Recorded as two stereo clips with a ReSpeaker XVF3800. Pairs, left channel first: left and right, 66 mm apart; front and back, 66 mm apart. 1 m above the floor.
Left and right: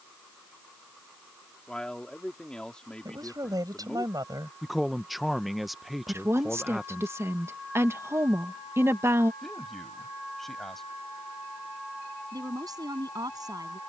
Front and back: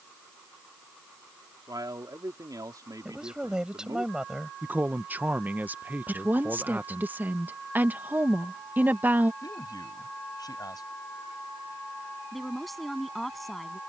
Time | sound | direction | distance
1.7 | a man speaking | 170° left | ?
3.0 | a woman speaking | 100° right | ?
4.6 | a man speaking | 175° right | ?
6.1 | a woman speaking | 125° right | ?
9.4 | a man speaking | 5° left | ?
12.3 | a woman speaking | 85° right | ?